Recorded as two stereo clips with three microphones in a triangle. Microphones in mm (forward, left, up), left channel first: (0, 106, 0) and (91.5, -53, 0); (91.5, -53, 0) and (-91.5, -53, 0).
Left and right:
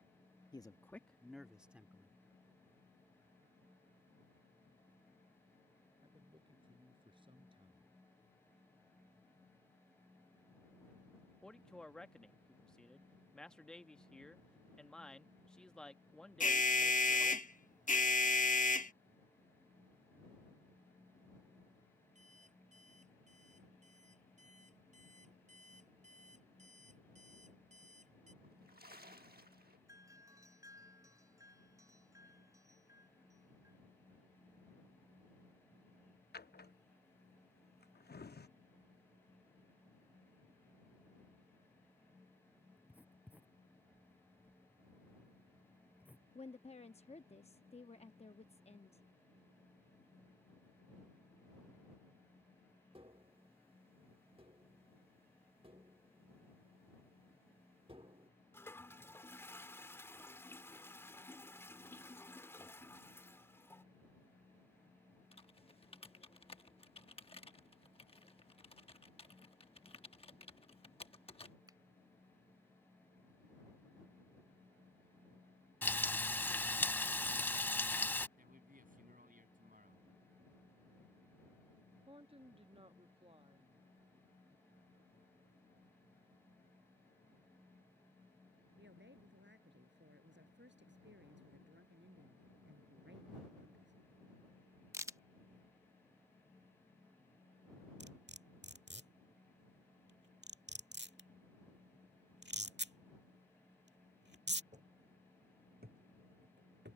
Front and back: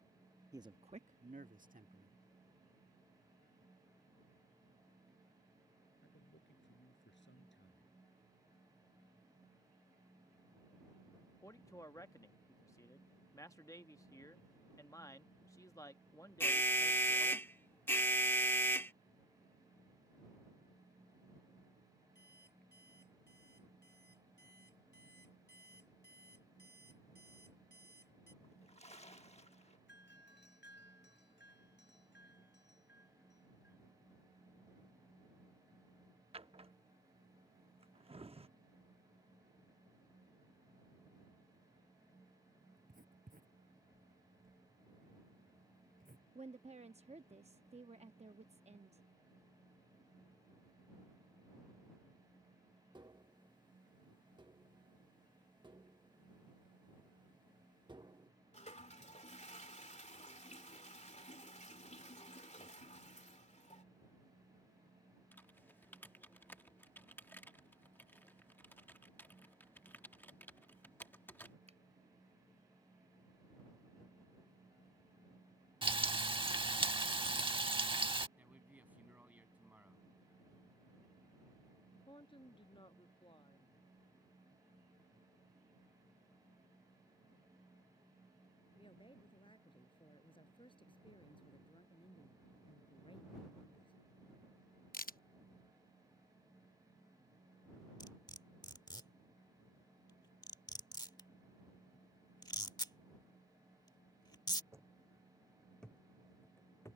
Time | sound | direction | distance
0.5 | a man speaking | 135° left | ?
6.0 | a man speaking | 5° left | ?
11.4 | a man speaking | 40° left | ?
16.4 | an alarm | 75° left | ?
22.1 | an alarm clock | 10° right | ?
28.4 | a splash | 50° right | ?
29.9 | a doorbell | 10° left | ?
36.3 | a drawer | 130° left | ?
42.8 | writing | 140° right | ?
46.4 | a woman speaking | 150° left | ?
52.9 | tapping | 115° right | ?
58.5 | a toilet flushing | 45° left | ?
65.3 | typing on a keyboard | 75° left | ?
71.7 | a finger snap | 130° right | ?
75.8 | frying | 175° right | ?
78.4 | a man speaking | 100° right | ?
82.1 | a woman speaking | 35° right | ?
88.8 | a woman speaking | 65° right | ?
94.9 | a crack | 15° left | ?
98.0 | cutlery clinking | 70° right | ?
104.7 | footsteps | 105° right | ?